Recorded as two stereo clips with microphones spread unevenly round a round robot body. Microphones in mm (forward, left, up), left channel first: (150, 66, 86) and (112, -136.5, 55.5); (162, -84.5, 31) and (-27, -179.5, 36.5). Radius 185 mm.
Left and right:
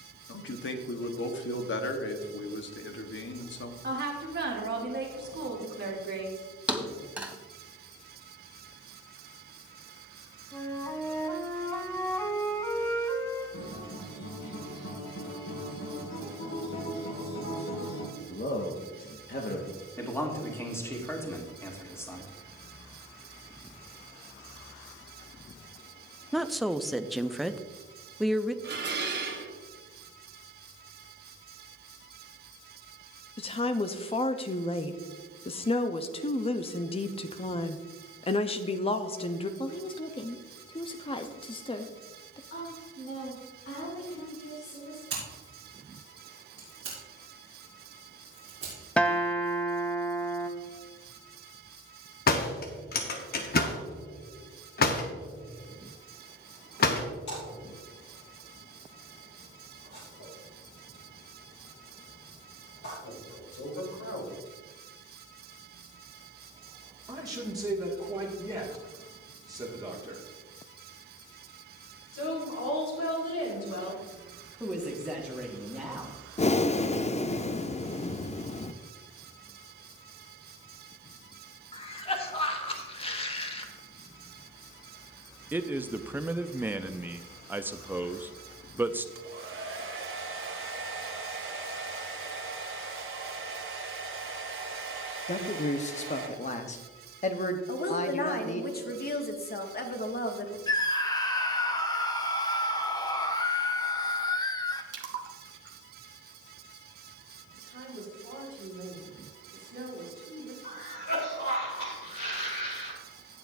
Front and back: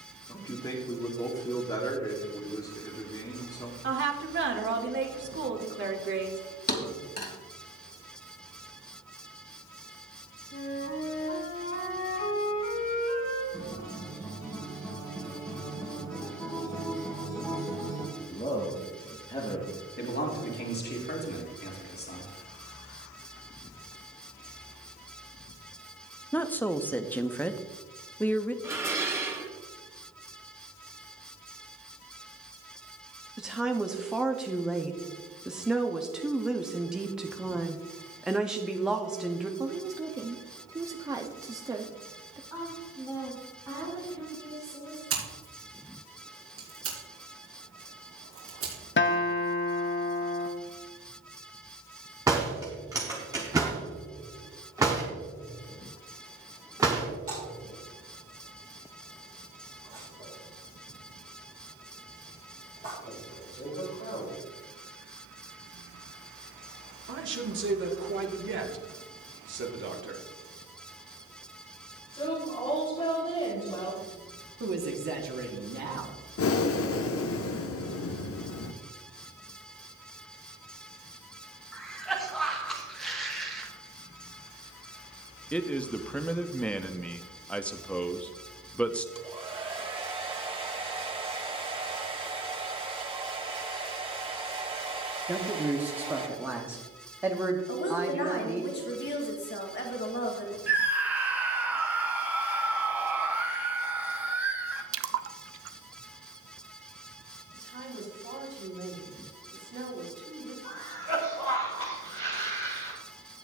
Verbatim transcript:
Don't you think we would both feel better if we was to intervene and so? I'll have to run or I'll be late for school, declared Grace. Lo, Heather. They belong to the king's chief herdsman, answered his son. Not so, said Jimfred. We are rich. The time was far too late. The snow was too loose and deep to climb, and I should be lost in drift. While he was whipping, too surprised to stir. But oh no, I would not be a silly. I shouldn't say that quite yet, said the doctor. So all's well that ends well. Who is exaggerating now? It is the primitive man in me, I suppose, but... Doctor Bruce spoke at last. Edward, I do not need... which reveals itself ever the love that it... The time was far too late. The snow was too...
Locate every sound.
0.3 s a man speaking: 100° left, 1.0 m
3.8 s a woman speaking: 130° right, 2 m
6.7 s a thud: 15° right, 1.9 m
10.5 s a flute: 5° left, 3 m
13.5 s a guitar: 115° left, 1.5 m
18.2 s a man speaking: 70° left, 1.2 m
20.0 s a man speaking: straight ahead, 2 m
26.3 s a woman speaking: 35° right, 0.6 m
28.6 s dishes clattering: 75° right, 1.5 m
33.4 s a woman speaking: 120° left, 0.5 m
39.6 s a woman speaking: 140° left, 0.6 m
42.5 s a woman speaking: 125° left, 4 m
45.1 s scissors: 145° right, 4.5 m
49.0 s a guitar: 5° right, 1.2 m
52.3 s a door slam: 130° left, 0.8 m
57.3 s a splash: 135° left, 4 m
63.0 s a man speaking: 80° left, 3 m
67.1 s a man speaking: 170° right, 1.5 m
72.1 s a woman speaking: 100° left, 3.5 m
74.6 s a man speaking: straight behind, 1.2 m
76.4 s breathing: 15° left, 0.6 m
81.7 s a cough: 110° left, 1.1 m
85.5 s a man speaking: 50° right, 0.6 m
89.2 s a hair dryer: 85° right, 1.8 m
95.3 s a man speaking: 130° left, 0.7 m
97.7 s a woman speaking: 40° left, 1.5 m
100.7 s a scream: 135° left, 0.8 m
104.9 s a splash: 140° right, 0.6 m
107.5 s a woman speaking: 130° right, 4.5 m
110.6 s a cough: 135° left, 3 m